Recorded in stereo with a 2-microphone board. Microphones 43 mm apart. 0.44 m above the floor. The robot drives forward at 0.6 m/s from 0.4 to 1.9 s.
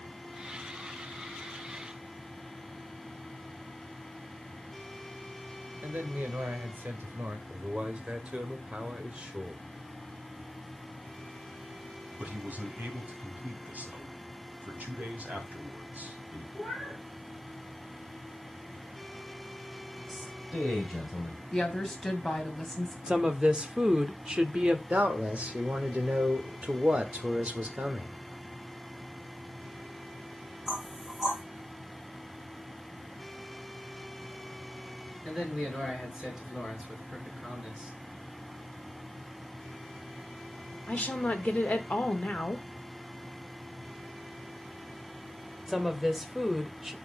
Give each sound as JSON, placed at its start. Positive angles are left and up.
{"t": 5.8, "sound": "a man speaking", "side_deg": -55, "distance_m": 1.6}
{"t": 7.5, "sound": "a man speaking", "side_deg": -30, "distance_m": 1.7}
{"t": 12.2, "sound": "a man speaking", "side_deg": -40, "distance_m": 2.5}
{"t": 16.5, "sound": "a cat meowing", "side_deg": 5, "distance_m": 4.5}
{"t": 20.1, "sound": "a man speaking", "side_deg": -5, "distance_m": 2.5}
{"t": 21.5, "sound": "a woman speaking", "side_deg": 10, "distance_m": 2.5}
{"t": 23.1, "sound": "a woman speaking", "side_deg": -25, "distance_m": 0.8}
{"t": 24.9, "sound": "a man speaking", "side_deg": -35, "distance_m": 1.3}
{"t": 30.7, "sound": "knocking", "side_deg": 0, "distance_m": 5.0}
{"t": 35.2, "sound": "a man speaking", "side_deg": -10, "distance_m": 5.5}
{"t": 40.9, "sound": "a woman speaking", "side_deg": 35, "distance_m": 1.2}
{"t": 45.7, "sound": "a woman speaking", "side_deg": -10, "distance_m": 1.3}